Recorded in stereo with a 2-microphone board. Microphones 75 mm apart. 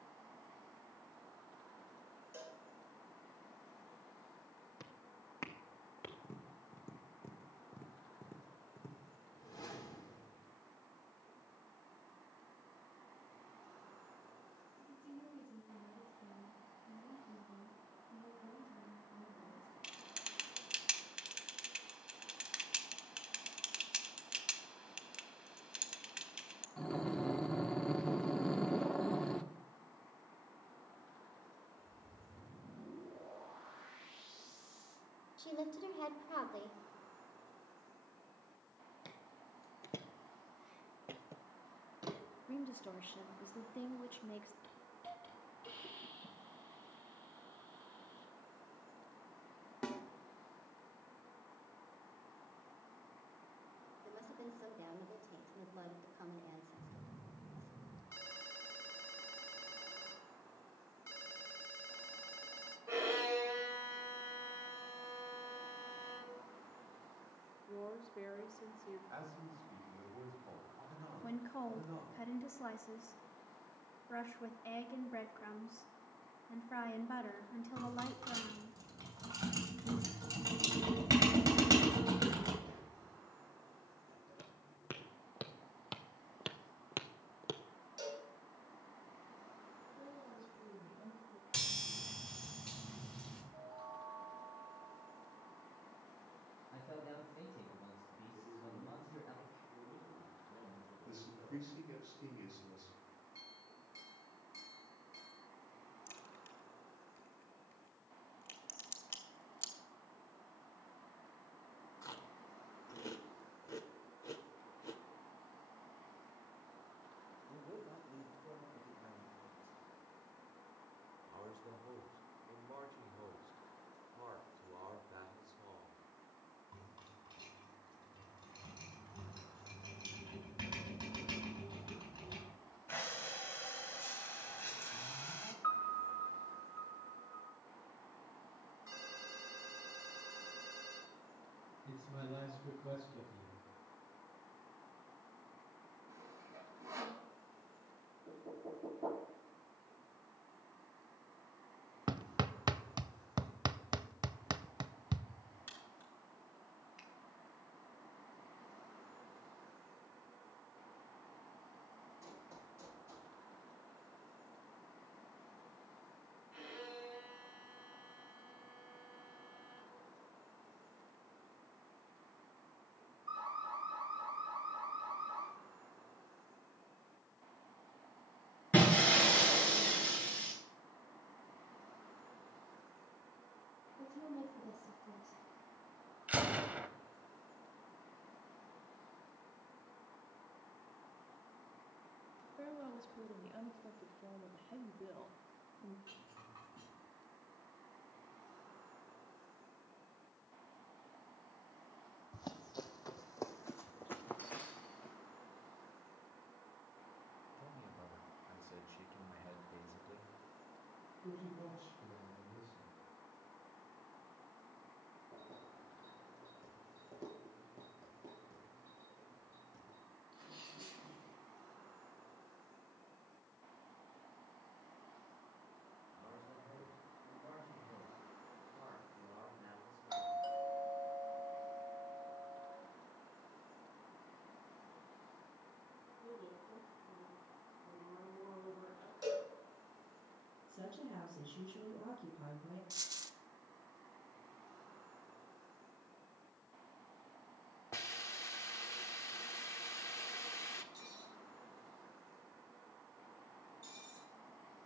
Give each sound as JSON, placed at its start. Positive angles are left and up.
{"t": 2.3, "sound": "a cowbell", "side_deg": -30, "distance_m": 2.5}
{"t": 4.8, "sound": "footsteps", "side_deg": 50, "distance_m": 1.1}
{"t": 6.2, "sound": "tapping", "side_deg": 30, "distance_m": 1.1}
{"t": 9.3, "sound": "a whoosh", "side_deg": 50, "distance_m": 1.5}
{"t": 14.8, "sound": "a woman speaking", "side_deg": -25, "distance_m": 5.5}
{"t": 19.8, "sound": "typing on a keyboard", "side_deg": -10, "distance_m": 0.9}
{"t": 26.8, "sound": "breathing", "side_deg": 10, "distance_m": 0.7}
{"t": 31.8, "sound": "a whoosh", "side_deg": -10, "distance_m": 5.5}
{"t": 35.4, "sound": "a woman speaking", "side_deg": 70, "distance_m": 1.7}
{"t": 39.0, "sound": "footsteps", "side_deg": 65, "distance_m": 1.4}
{"t": 42.5, "sound": "a woman speaking", "side_deg": 25, "distance_m": 0.7}
{"t": 44.6, "sound": "a hiss", "side_deg": 25, "distance_m": 3.5}
{"t": 49.8, "sound": "a snare drum", "side_deg": 10, "distance_m": 1.3}
{"t": 54.0, "sound": "a woman speaking", "side_deg": -35, "distance_m": 1.8}
{"t": 56.8, "sound": "a phone buzzing", "side_deg": 55, "distance_m": 1.3}
{"t": 58.1, "sound": "a ringtone", "side_deg": 35, "distance_m": 2.0}
{"t": 62.9, "sound": "a violin", "side_deg": -35, "distance_m": 3.5}
{"t": 67.7, "sound": "a woman speaking", "side_deg": 10, "distance_m": 1.4}
{"t": 69.1, "sound": "a man speaking", "side_deg": -45, "distance_m": 3.5}
{"t": 71.2, "sound": "a woman speaking", "side_deg": 35, "distance_m": 1.2}
{"t": 77.8, "sound": "a rattle", "side_deg": -50, "distance_m": 2.5}
{"t": 82.6, "sound": "a sliding door", "side_deg": -60, "distance_m": 7.0}
{"t": 84.4, "sound": "footsteps", "side_deg": 35, "distance_m": 1.8}
{"t": 88.0, "sound": "a cowbell", "side_deg": -60, "distance_m": 2.5}
{"t": 89.8, "sound": "a woman speaking", "side_deg": -75, "distance_m": 6.0}
{"t": 91.5, "sound": "a chime", "side_deg": 10, "distance_m": 2.5}
{"t": 93.5, "sound": "a chime", "side_deg": -75, "distance_m": 2.0}
{"t": 96.7, "sound": "a man speaking", "side_deg": 40, "distance_m": 2.5}
{"t": 98.3, "sound": "a man speaking", "side_deg": -60, "distance_m": 9.5}
{"t": 101.0, "sound": "a man speaking", "side_deg": -50, "distance_m": 8.0}
{"t": 103.3, "sound": "a clink", "side_deg": -45, "distance_m": 7.0}
{"t": 106.1, "sound": "a crack", "side_deg": 30, "distance_m": 2.0}
{"t": 112.0, "sound": "chewing", "side_deg": 45, "distance_m": 1.0}
{"t": 117.5, "sound": "a man speaking", "side_deg": -25, "distance_m": 2.5}
{"t": 121.3, "sound": "a man speaking", "side_deg": -60, "distance_m": 2.0}
{"t": 126.7, "sound": "a rattle", "side_deg": -75, "distance_m": 4.0}
{"t": 132.9, "sound": "breathing", "side_deg": 30, "distance_m": 1.8}
{"t": 135.6, "sound": "a piano", "side_deg": 40, "distance_m": 2.5}
{"t": 138.9, "sound": "a ringtone", "side_deg": -40, "distance_m": 5.0}
{"t": 141.8, "sound": "a man speaking", "side_deg": -70, "distance_m": 9.0}
{"t": 146.1, "sound": "sawing", "side_deg": -40, "distance_m": 1.7}
{"t": 148.3, "sound": "knocking", "side_deg": -60, "distance_m": 7.5}
{"t": 152.1, "sound": "hammering", "side_deg": -65, "distance_m": 0.5}
{"t": 155.7, "sound": "a crack", "side_deg": 25, "distance_m": 4.5}
{"t": 157.0, "sound": "a finger snap", "side_deg": -5, "distance_m": 3.0}
{"t": 162.2, "sound": "running footsteps", "side_deg": -40, "distance_m": 5.5}
{"t": 166.5, "sound": "a violin", "side_deg": -15, "distance_m": 5.0}
{"t": 173.3, "sound": "an alarm", "side_deg": -75, "distance_m": 4.0}
{"t": 178.7, "sound": "breaking glass", "side_deg": 20, "distance_m": 4.0}
{"t": 184.0, "sound": "a woman speaking", "side_deg": -40, "distance_m": 9.0}
{"t": 186.3, "sound": "a gunshot", "side_deg": -20, "distance_m": 1.0}
{"t": 192.4, "sound": "a woman speaking", "side_deg": -10, "distance_m": 0.9}
{"t": 196.1, "sound": "a rattle", "side_deg": -60, "distance_m": 7.5}
{"t": 202.3, "sound": "running footsteps", "side_deg": 60, "distance_m": 1.0}
{"t": 207.6, "sound": "a man speaking", "side_deg": -35, "distance_m": 1.8}
{"t": 211.2, "sound": "a man speaking", "side_deg": -35, "distance_m": 6.0}
{"t": 215.3, "sound": "keys jangling", "side_deg": -40, "distance_m": 6.5}
{"t": 220.3, "sound": "a sneeze", "side_deg": -75, "distance_m": 8.5}
{"t": 226.1, "sound": "a man speaking", "side_deg": -45, "distance_m": 9.0}
{"t": 230.1, "sound": "a doorbell", "side_deg": -65, "distance_m": 3.5}
{"t": 236.2, "sound": "a woman speaking", "side_deg": -65, "distance_m": 6.5}
{"t": 239.2, "sound": "a cowbell", "side_deg": -55, "distance_m": 8.0}
{"t": 240.7, "sound": "a woman speaking", "side_deg": -80, "distance_m": 7.0}
{"t": 242.9, "sound": "a dropped coin", "side_deg": -55, "distance_m": 0.9}
{"t": 247.9, "sound": "a hiss", "side_deg": 40, "distance_m": 1.1}
{"t": 250.9, "sound": "cutlery clinking", "side_deg": -50, "distance_m": 8.0}